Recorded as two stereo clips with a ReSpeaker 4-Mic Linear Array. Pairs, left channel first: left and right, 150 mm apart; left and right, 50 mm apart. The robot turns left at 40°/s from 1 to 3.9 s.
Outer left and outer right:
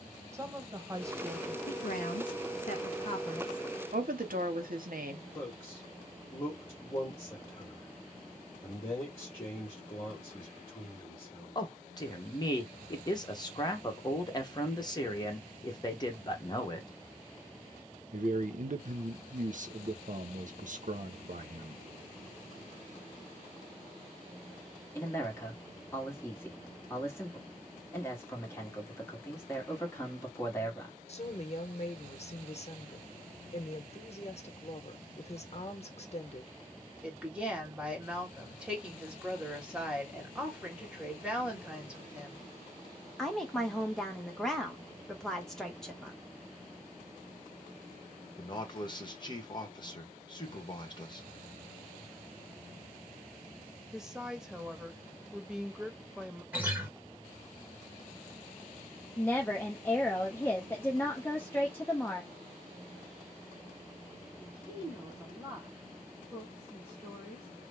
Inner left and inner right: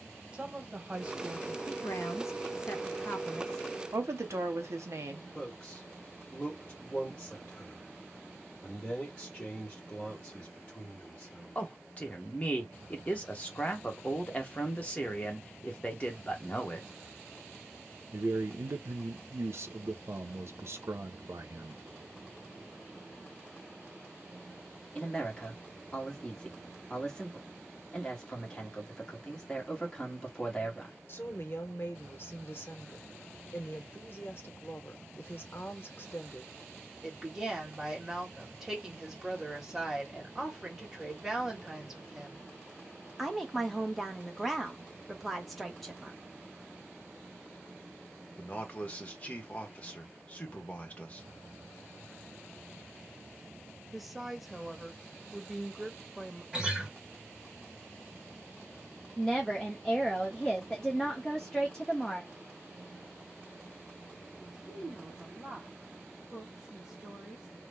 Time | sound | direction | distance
0.3 | a woman speaking | 20° right (ahead or behind) | 1.0 m
1.7 | a woman speaking | 90° left | 1.0 m
3.9 | a woman speaking | 70° right (ahead or behind) | 0.8 m
5.3 | a man speaking | 25° left (ahead or behind) | 1.3 m
11.6 | a man speaking | 25° left (ahead or behind) | 1.1 m
18.1 | a man speaking | 60° right (ahead or behind) | 0.7 m
24.9 | a man speaking | 15° left (ahead or behind) | 1.3 m
31.1 | a woman speaking | 45° left (ahead or behind) | 0.8 m
37.0 | a woman speaking | 5° right (ahead or behind) | 1.5 m
43.2 | a woman speaking | centre (ahead or behind) | 1.1 m
48.4 | a man speaking | 30° left (ahead or behind) | 1.2 m
53.9 | a woman speaking | 5° right (ahead or behind) | 0.7 m
56.5 | a guitar | 15° right (ahead or behind) | 1.7 m
59.2 | a woman speaking | 15° left (ahead or behind) | 0.7 m
64.4 | a woman speaking | 10° right (ahead or behind) | 0.9 m